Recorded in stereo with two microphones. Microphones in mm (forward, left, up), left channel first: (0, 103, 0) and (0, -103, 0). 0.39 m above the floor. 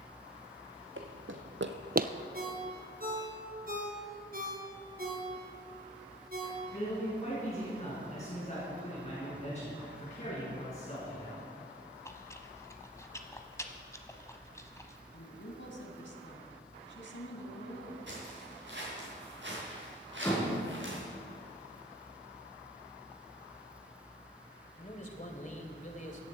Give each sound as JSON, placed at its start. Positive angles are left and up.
{"t": 1.0, "sound": "running footsteps", "side_deg": -75, "distance_m": 1.5}
{"t": 2.3, "sound": "a ringtone", "side_deg": -45, "distance_m": 2.5}
{"t": 6.7, "sound": "a man speaking", "side_deg": 35, "distance_m": 4.0}
{"t": 12.1, "sound": "chewing", "side_deg": 15, "distance_m": 1.0}
{"t": 15.1, "sound": "a woman speaking", "side_deg": 70, "distance_m": 2.5}
{"t": 18.1, "sound": "footsteps", "side_deg": -60, "distance_m": 7.0}
{"t": 20.2, "sound": "a door slam", "side_deg": 10, "distance_m": 4.0}
{"t": 24.8, "sound": "a man speaking", "side_deg": 40, "distance_m": 2.0}